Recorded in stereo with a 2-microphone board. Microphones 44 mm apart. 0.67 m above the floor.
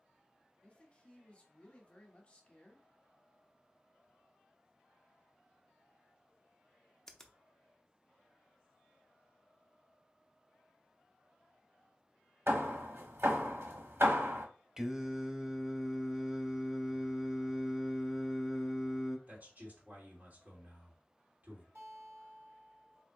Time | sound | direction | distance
0.6 | a man speaking | 30° left (ahead or behind) | 1.1 m
7.1 | a finger snap | 10° left (ahead or behind) | 0.6 m
12.5 | hammering | 65° right (ahead or behind) | 1.0 m
14.8 | singing | 10° right (ahead or behind) | 0.6 m
19.3 | a man speaking | 40° right (ahead or behind) | 2.5 m
21.8 | a guitar | 70° right (ahead or behind) | 2 m